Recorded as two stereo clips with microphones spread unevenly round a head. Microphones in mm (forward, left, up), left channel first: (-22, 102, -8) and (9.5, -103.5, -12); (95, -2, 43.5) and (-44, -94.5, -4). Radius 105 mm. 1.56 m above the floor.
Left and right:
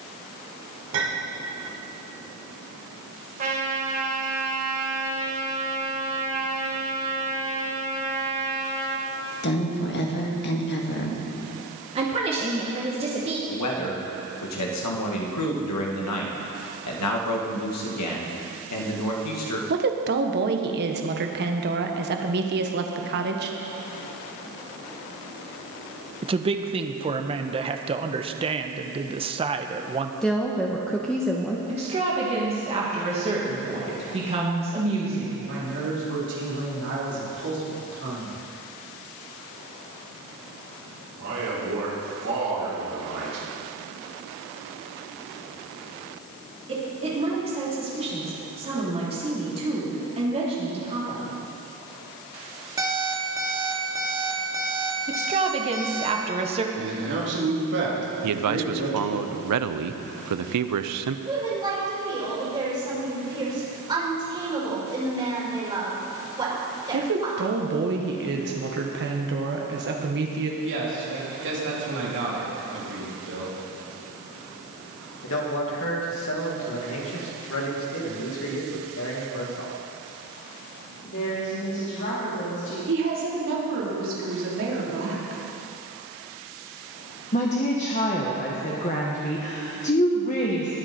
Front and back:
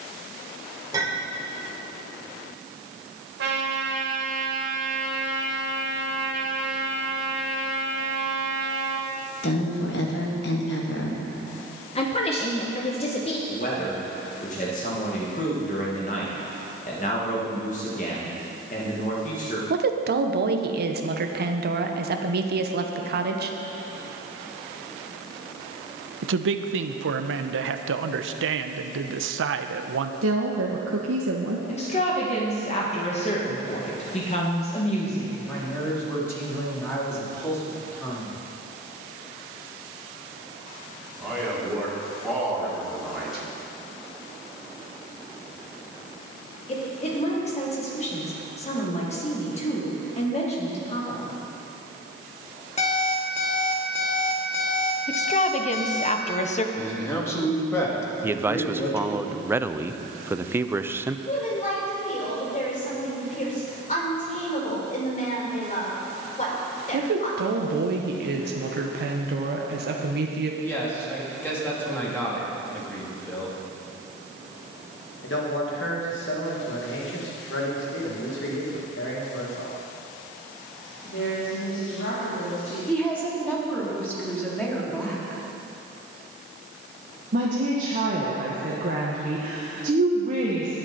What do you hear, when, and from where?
0.9 s a clink: 75° right, 4.5 m
3.4 s a trumpet: 130° right, 3 m
9.4 s a woman speaking: 60° left, 1.8 m
11.9 s a woman speaking: 15° right, 1.2 m
13.5 s a man speaking: 90° left, 1.9 m
19.7 s a woman speaking: 125° right, 1.3 m
26.2 s a man speaking: 145° right, 0.8 m
30.2 s a woman speaking: 175° right, 1.0 m
31.7 s a woman speaking: 15° right, 1.8 m
35.5 s a man speaking: 45° right, 4 m
41.2 s a man speaking: 60° right, 5 m
46.7 s a woman speaking: 15° right, 3.5 m
52.8 s an alarm clock: 5° right, 2 m
55.1 s a woman speaking: 15° right, 1.1 m
56.8 s a man speaking: 45° right, 3 m
58.2 s a man speaking: 70° right, 0.7 m
61.2 s a woman speaking: 10° right, 5.5 m
66.9 s a woman speaking: 120° right, 1.2 m
70.6 s a man speaking: 45° right, 3.5 m
75.2 s a man speaking: 75° left, 2.5 m
81.0 s a woman speaking: 60° left, 3 m
82.9 s a woman speaking: 50° right, 3.5 m
87.3 s a woman speaking: 155° left, 1.3 m